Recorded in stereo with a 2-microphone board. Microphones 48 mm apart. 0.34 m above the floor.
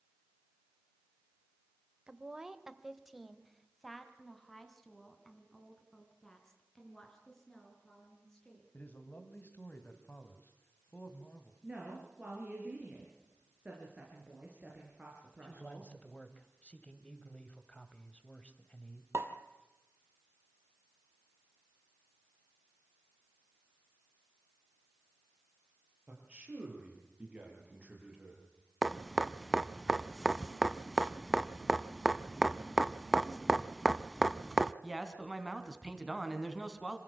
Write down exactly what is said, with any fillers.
A boy of fifteen sat on a high stool at an old oak desk and watched the snow fall in the street. It is a lovely story that follows, full of marvels. No, while he is eating it, said the second boy, stepping across the threshold. She glanced at the work, seeking eagerly for copies worse than any. But surely, began the contributor. Yes, but my mouth is painted on and there's no swallow.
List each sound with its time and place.
2.1 s a woman speaking: 20° right (ahead or behind), 1.2 m; by 8.6 s 15° left (ahead or behind), 6 m
8.7 s a man speaking: 40° left (ahead or behind), 2.5 m
11.6 s a woman speaking: 25° right (ahead or behind), 4.5 m
15.4 s a man speaking: 25° left (ahead or behind), 2 m
19.1 s a pop: 60° right (ahead or behind), 2.0 m
26.1 s a man speaking: 25° right (ahead or behind), 8 m
28.8 s dripping: 10° right (ahead or behind), 0.6 m
34.8 s a man speaking: 5° right (ahead or behind), 2.5 m